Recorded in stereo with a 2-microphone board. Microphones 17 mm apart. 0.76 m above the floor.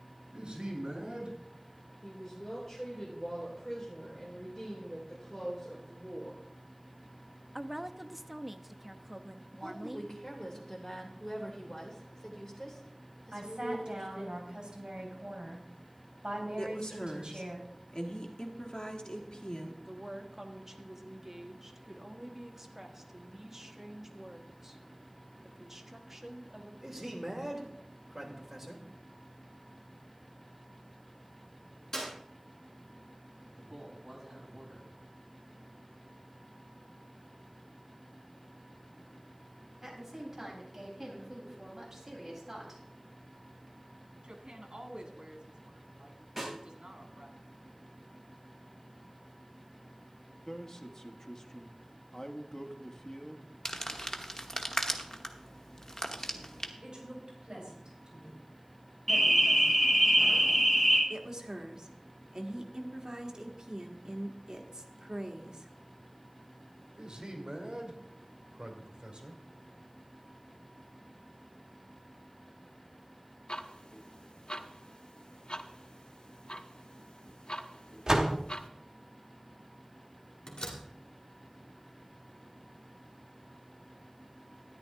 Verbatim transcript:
Is he mad? He was well treated while a prisoner and redeemed at the close of the war. A relic of the Stone Age, declared Coghlan warmly. What would we careless with the man, whoever he was, said Eustace. I sat down in our customary corner by Mary's empty chair. And he improvised a paean. The work on which he was engaged could only be expressed in these strange words. The construction of a... Is he mad? Cried the professor. The bull was out of order. At the same time, it gave him food for much serious thought. Chopin always wears his money, which is not upright. Sir, said Sir Tristram, I will go to the field. It looked pleasant to me. Very pleasant. It was hers, and he improvised a paean in its praise. Is he mad? Cried the professor.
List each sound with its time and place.
0.3 s a man speaking: 65° right (ahead or behind), 5.5 m
2.0 s a woman speaking: 20° left (ahead or behind), 3.5 m
7.5 s a woman speaking: 5° right (ahead or behind), 0.6 m
9.6 s a woman speaking: 35° left (ahead or behind), 3.5 m
13.3 s a woman speaking: 55° right (ahead or behind), 4 m
16.6 s a woman speaking: 65° left (ahead or behind), 1.5 m
19.9 s a woman speaking: 15° right (ahead or behind), 1.4 m
26.8 s a man speaking: 10° right (ahead or behind), 3 m
31.9 s a clap: 35° left (ahead or behind), 7.5 m
33.5 s a man speaking: 15° right (ahead or behind), 6 m
39.8 s a woman speaking: 15° right (ahead or behind), 4 m
44.2 s a woman speaking: 65° right (ahead or behind), 1.8 m
46.4 s a snare drum: centre (ahead or behind), 6 m
50.5 s a man speaking: 40° left (ahead or behind), 1.1 m
53.6 s crumpling: 35° left (ahead or behind), 1.0 m
56.8 s a woman speaking: 45° right (ahead or behind), 6 m
59.1 s an alarm: 15° left (ahead or behind), 3 m
61.1 s a woman speaking: 40° right (ahead or behind), 1.7 m
67.0 s a man speaking: 50° right (ahead or behind), 2.5 m
73.5 s ticking: 70° left (ahead or behind), 0.7 m
78.1 s a door slam: 35° right (ahead or behind), 1.3 m
80.5 s a door slam: 80° left, 2.5 m